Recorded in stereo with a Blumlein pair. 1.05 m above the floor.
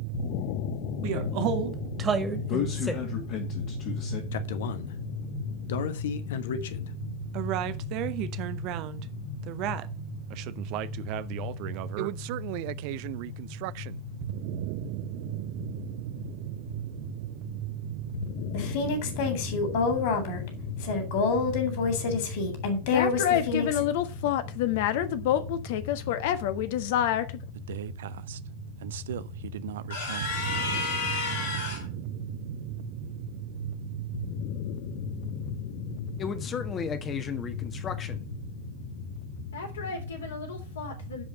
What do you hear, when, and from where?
1.0 s a man speaking: 50° right, 3 m; by 3.0 s 15° left, 2.5 m
2.5 s a man speaking: 45° left, 2.5 m
4.3 s a man speaking: 55° left, 1.3 m
7.3 s a woman speaking: 40° right, 1.1 m
10.3 s a man speaking: 40° right, 0.9 m
12.0 s a man speaking: 45° right, 0.5 m
18.5 s a woman speaking: 50° left, 4 m
22.9 s a woman speaking: 50° left, 1.3 m
27.5 s a man speaking: 60° right, 0.8 m
29.9 s a scream: 60° left, 4.5 m
36.2 s a man speaking: 25° left, 1.5 m
39.5 s a woman speaking: 65° left, 3.5 m